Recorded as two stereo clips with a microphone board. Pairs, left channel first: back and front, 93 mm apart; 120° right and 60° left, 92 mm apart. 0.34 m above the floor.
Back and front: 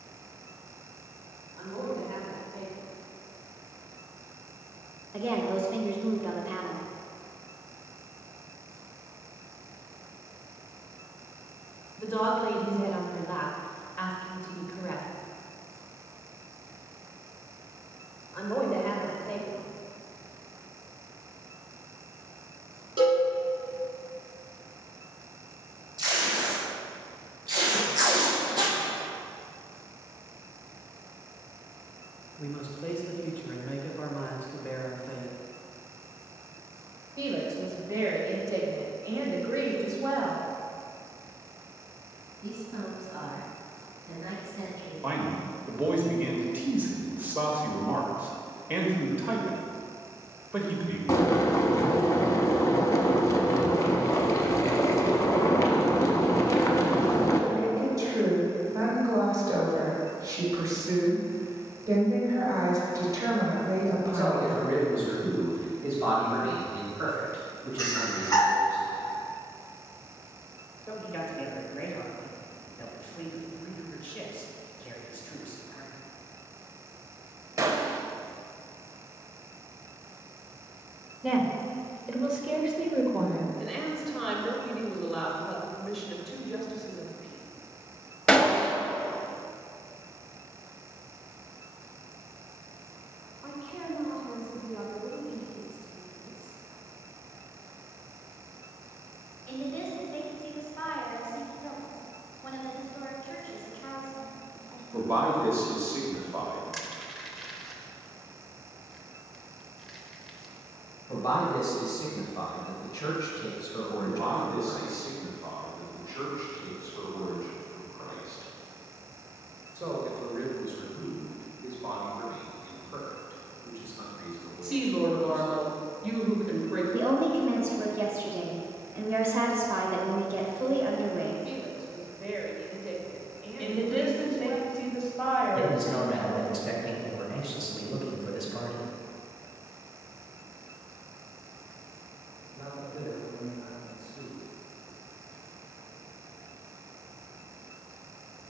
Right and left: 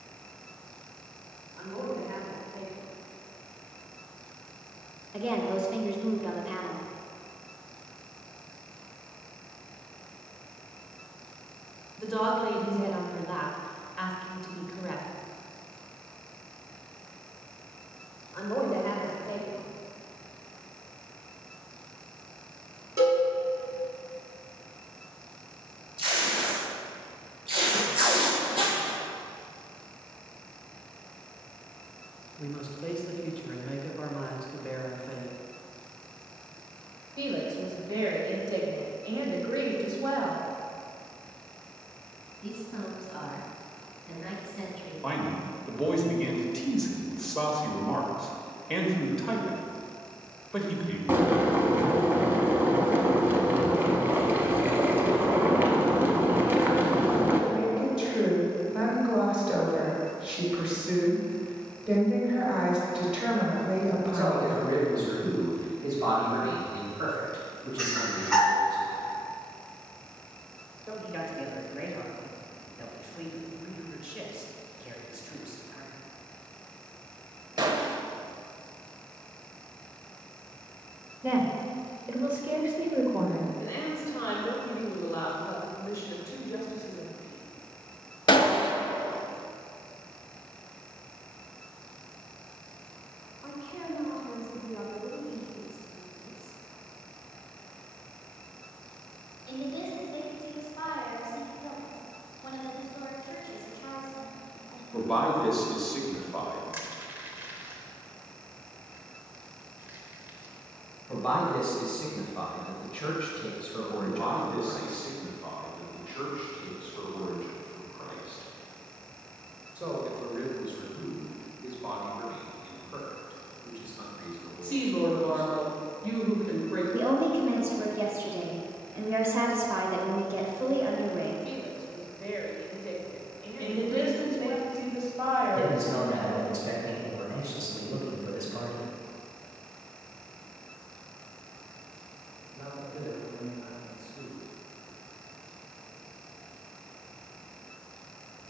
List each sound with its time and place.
1.5 s a woman speaking: 15° left, 1.9 m
5.1 s a woman speaking: straight ahead, 0.9 m
12.0 s a woman speaking: 155° left, 1.0 m
18.3 s a woman speaking: 130° right, 1.1 m
23.0 s a cowbell: 5° left, 1.6 m
26.0 s tape being pulled: 40° left, 1.9 m
32.4 s a man speaking: straight behind, 0.8 m
37.2 s a woman speaking: 40° left, 1.4 m
42.4 s a woman speaking: 35° right, 1.5 m
45.0 s a man speaking: 40° right, 1.0 m
51.1 s boiling: 125° left, 0.6 m
57.5 s a woman speaking: 15° right, 1.7 m
64.1 s a man speaking: 55° left, 1.7 m
67.8 s breathing: 155° left, 1.3 m
70.9 s a man speaking: 135° left, 1.1 m
77.6 s a gunshot: 40° left, 0.6 m
81.2 s a woman speaking: 70° left, 1.0 m
83.6 s a woman speaking: 90° right, 1.2 m
88.3 s a gunshot: 100° right, 0.6 m
93.4 s a woman speaking: 50° right, 0.9 m
99.5 s a woman speaking: 120° right, 1.4 m
104.9 s a man speaking: 35° right, 1.0 m
106.7 s crushing: 90° left, 0.7 m
111.1 s a man speaking: 165° left, 1.1 m
114.0 s a man speaking: straight ahead, 1.7 m
119.8 s a man speaking: 10° left, 1.3 m
124.6 s a woman speaking: 70° right, 1.4 m
126.9 s a woman speaking: 30° left, 1.0 m
131.4 s a woman speaking: 60° right, 1.0 m
133.6 s a woman speaking: 95° left, 1.8 m
135.6 s a man speaking: 85° left, 1.7 m
142.5 s a man speaking: 20° left, 2 m